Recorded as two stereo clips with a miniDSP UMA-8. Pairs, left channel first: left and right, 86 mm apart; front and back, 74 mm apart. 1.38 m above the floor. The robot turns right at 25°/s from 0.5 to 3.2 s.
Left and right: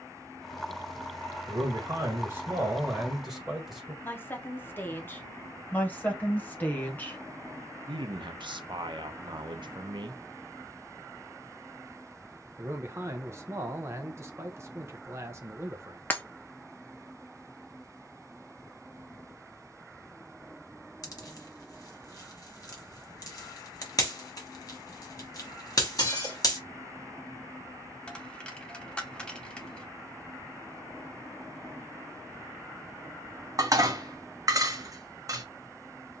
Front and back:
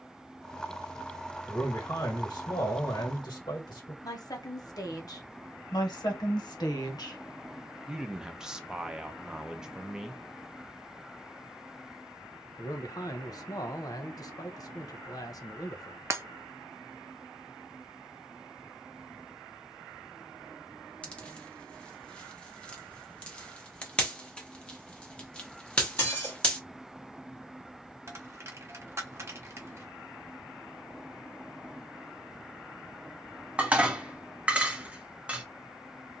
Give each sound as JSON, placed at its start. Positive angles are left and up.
{"t": 1.5, "sound": "a man speaking", "azimuth_deg": -55, "distance_m": 1.4}
{"t": 4.0, "sound": "a woman speaking", "azimuth_deg": 25, "distance_m": 1.1}
{"t": 5.7, "sound": "a woman speaking", "azimuth_deg": 20, "distance_m": 1.3}
{"t": 7.9, "sound": "a man speaking", "azimuth_deg": -100, "distance_m": 0.7}
{"t": 12.6, "sound": "a man speaking", "azimuth_deg": -35, "distance_m": 0.8}
{"t": 16.1, "sound": "breaking glass", "azimuth_deg": 150, "distance_m": 0.6}
{"t": 21.0, "sound": "a pop", "azimuth_deg": 70, "distance_m": 1.1}
{"t": 26.0, "sound": "dishes clattering", "azimuth_deg": 55, "distance_m": 1.3}
{"t": 28.1, "sound": "a dropped coin", "azimuth_deg": 160, "distance_m": 0.9}
{"t": 33.6, "sound": "dishes clattering", "azimuth_deg": -110, "distance_m": 0.8}